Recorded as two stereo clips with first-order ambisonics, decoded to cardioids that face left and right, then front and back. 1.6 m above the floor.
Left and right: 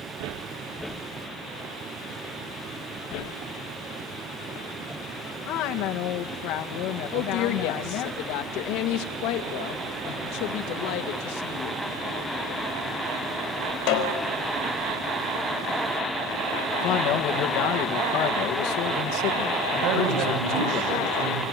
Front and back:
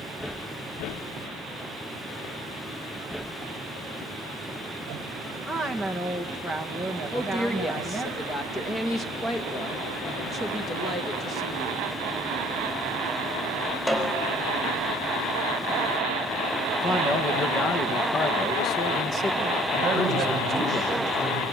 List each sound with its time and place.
5.5 s a woman speaking: 80° left, 1.1 m
7.1 s a woman speaking: 70° left, 1.9 m
13.9 s a snare drum: 85° left, 4 m
16.8 s a man speaking: 60° left, 1.9 m
19.8 s a man speaking: 110° right, 6 m